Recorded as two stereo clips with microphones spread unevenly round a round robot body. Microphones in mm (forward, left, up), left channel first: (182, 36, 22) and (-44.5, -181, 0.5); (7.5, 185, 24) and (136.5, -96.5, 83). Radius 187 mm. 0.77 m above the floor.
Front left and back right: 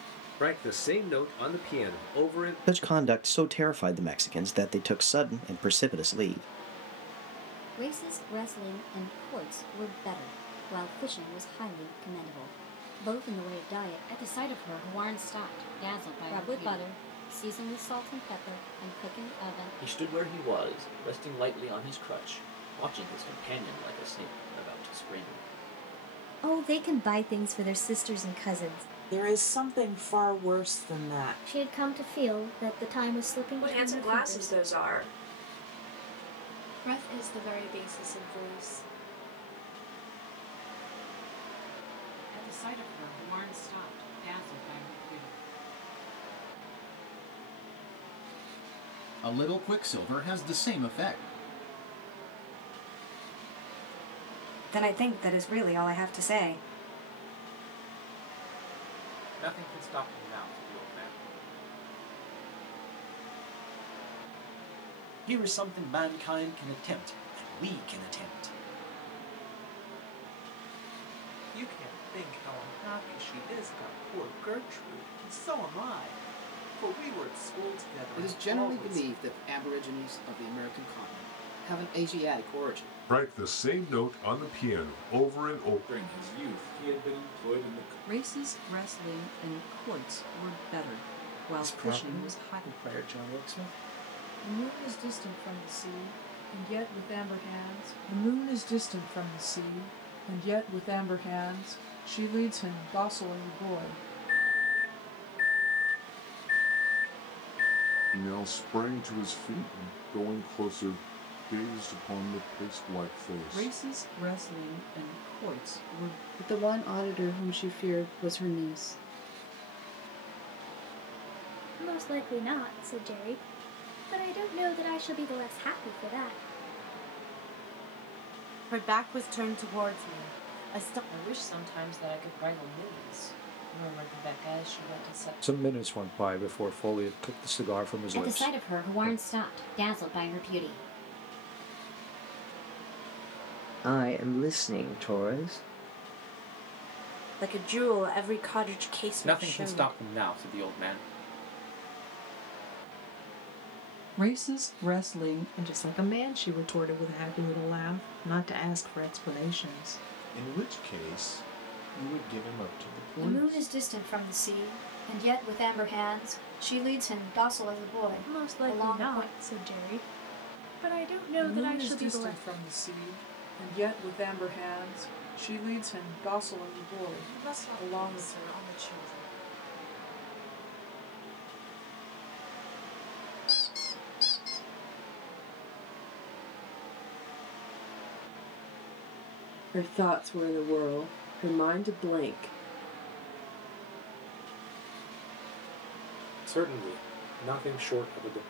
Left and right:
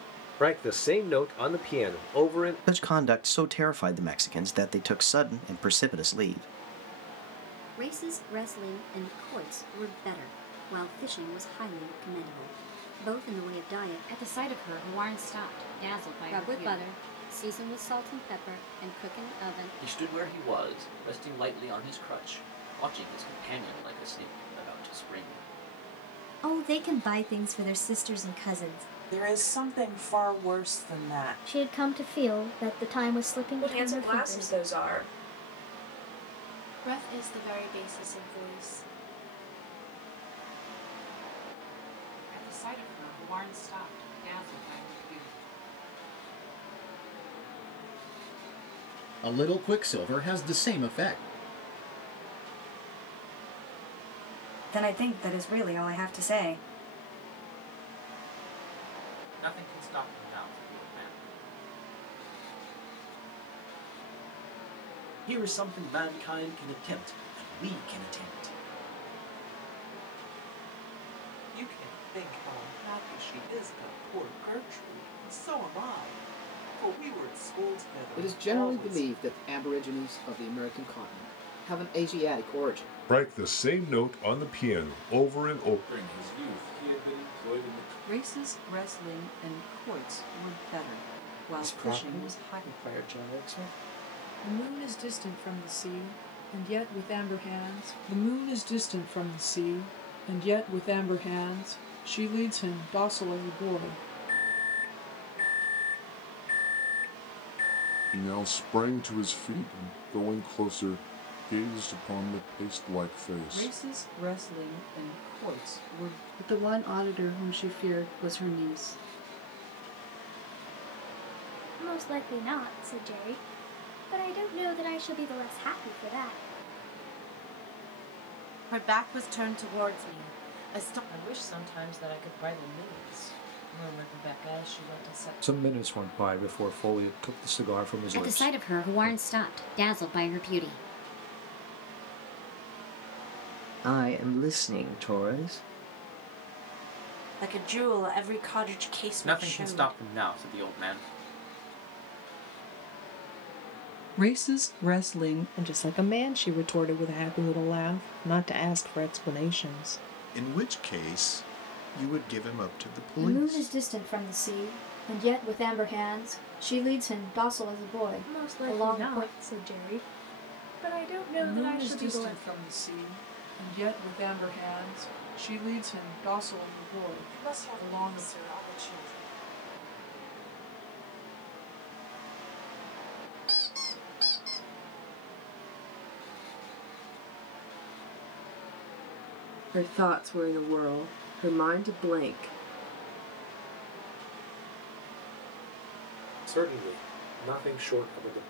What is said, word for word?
Frank the same note on the piano over and... Such conduct so terrified the Mexicans that they took sudden and precipitous leave. Races, wrestling, and courts were better, while fishing was highly commendable, both in the way of diet. At the sight of her, Warren stopped, dazzled by her Rub with butter, seasoned with salt and pepper, and cook in the oven. He stood where he was, resting lightly on his crutch, watching his companion like a snake about to spring. Oh, they can buy things for their sisters and cousins. There is something far worse than that. She had come to feel that the time was slipping between her fingers. What handsome glasses those are. Breath is the very basis of voice. At the sight of her, Warren stopped, dazzled by her beauty. A little quicksilver has the same effect. Then I think that is really all I have to say. Nothing can stop him now, the old man. Here is something mankind can attempt, and we can attempt. You can't think how unhappy she is about poor Gertrude, and so am I. For we were at school together. It is generally believed that the Aborigines of the American continent have an Asiatic origin. Strike the same note on the piano over and over. During his youth, he had been employed in the races, wrestling, and courts were better, while fishing was highly. Fire John Rokesmith. The moon is distant from the sea, and yet with amber hands. The moon is distant from the sea, and yet with amber hands, she leads him docile as a boy. He now sprang to his feet and, going closer, gazed upon the paste-like face. Races, wrestling, and courts were... But the one auditor whom she feared was her niece. Most likely not, said Jerry. But I don't know that I shall be the less happy for that. Her back was turned towards me. I, I wish sometimes that I could bridle Louise, murmured Rebecca as she went to set. Some minutes went by before Foley took the cigar from his lips. At the sight of her, Warren stopped, dazzled by her beauty. I am listening, Torres. Like a jewel, every cottage casement Nothing showed. Can stop them now, said the old man. Races, wrestling, and just like a man, she retorted with a happy little laugh, not to ask for explanations. In which case, you would give him up to the police. The moon is distant from the sea, and yet with amber hands, she leads him docile as a boy. Most likely not, point, said Jerry. But I don't know the that I should be distant from the sea. And yet, with amber hands, she leads him docile as a boy. You must have along with her all the children. Her thoughts were in a whirl, her mind a blank. Certainly, nothing short of a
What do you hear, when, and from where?
0.4 s a man speaking: 50° left, 0.8 m
2.7 s a man speaking: 75° right, 0.5 m
7.8 s a woman speaking: 25° right, 1.0 m
14.1 s a woman speaking: 30° right, 1.6 m
16.3 s a woman speaking: 15° right, 0.9 m
19.8 s a man speaking: 70° right, 2.5 m
26.4 s a woman speaking: 95° right, 0.9 m
29.1 s a woman speaking: 65° right, 2 m
31.5 s a woman speaking: 170° right, 0.9 m
33.6 s a woman speaking: 80° right, 3 m
36.9 s a woman speaking: 75° right, 2.5 m
42.3 s a woman speaking: 85° right, 3.5 m
49.2 s a man speaking: 80° left, 1.0 m
54.7 s a woman speaking: 110° right, 1.7 m
59.4 s a man speaking: 60° right, 2.5 m
65.3 s a man speaking: 125° right, 1.2 m
71.5 s a woman speaking: 80° right, 2.5 m
78.2 s a man speaking: 160° right, 1.5 m
83.1 s a man speaking: 70° left, 0.9 m
85.9 s a man speaking: 85° right, 1.8 m
88.1 s a woman speaking: 95° right, 1.1 m
91.6 s a man speaking: 90° right, 1.7 m
94.4 s a woman speaking: 95° left, 0.8 m
98.1 s a woman speaking: 120° left, 0.9 m
104.3 s a microwave: 95° left, 0.6 m
108.1 s a man speaking: 115° left, 0.5 m
113.5 s a woman speaking: 90° right, 1.7 m
116.4 s a woman speaking: 35° right, 2 m
121.8 s a woman speaking: 85° right, 1.4 m
128.7 s a woman speaking: 65° right, 1.1 m
131.1 s a woman speaking: 125° right, 1.9 m
135.4 s a man speaking: 50° right, 0.5 m
138.1 s a woman speaking: 110° left, 0.8 m
143.8 s a man speaking: 55° right, 0.6 m
147.4 s a woman speaking: 55° right, 1.7 m
149.2 s a man speaking: 105° right, 1.2 m
154.2 s a woman speaking: 150° left, 0.7 m
155.6 s a woman speaking: 75° left, 0.6 m
160.3 s a man speaking: 120° left, 0.5 m
163.2 s a woman speaking: 150° right, 1.8 m
168.3 s a woman speaking: 130° right, 0.9 m
171.4 s a woman speaking: 40° right, 1.8 m
177.3 s a woman speaking: 85° right, 3 m
183.5 s a squeak: 25° left, 0.8 m
189.7 s a woman speaking: 30° right, 1.7 m
196.5 s a man speaking: 70° right, 2 m